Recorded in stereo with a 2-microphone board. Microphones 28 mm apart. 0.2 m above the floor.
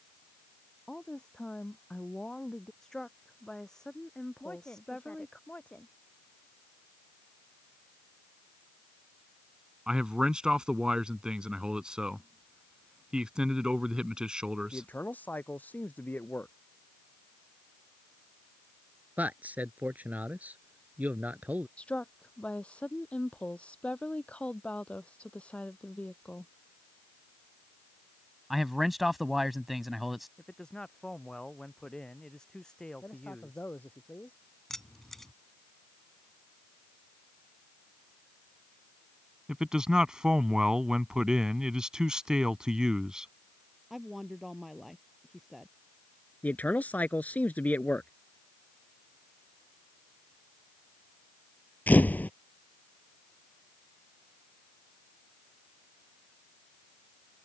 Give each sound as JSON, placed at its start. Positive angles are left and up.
{"t": 0.9, "sound": "a woman speaking", "side_deg": 30}
{"t": 2.8, "sound": "a woman speaking", "side_deg": 20}
{"t": 4.4, "sound": "a woman speaking", "side_deg": 55}
{"t": 9.9, "sound": "a man speaking", "side_deg": -30}
{"t": 14.7, "sound": "a man speaking", "side_deg": 75}
{"t": 19.2, "sound": "a man speaking", "side_deg": -65}
{"t": 21.8, "sound": "a woman speaking", "side_deg": 45}
{"t": 28.5, "sound": "a man speaking", "side_deg": -5}
{"t": 30.4, "sound": "a man speaking", "side_deg": 25}
{"t": 33.0, "sound": "a man speaking", "side_deg": 75}
{"t": 34.7, "sound": "keys jangling", "side_deg": 15}
{"t": 39.5, "sound": "a man speaking", "side_deg": -25}
{"t": 43.9, "sound": "a woman speaking", "side_deg": -5}
{"t": 46.4, "sound": "a man speaking", "side_deg": 65}
{"t": 51.9, "sound": "a camera shutter", "side_deg": 75}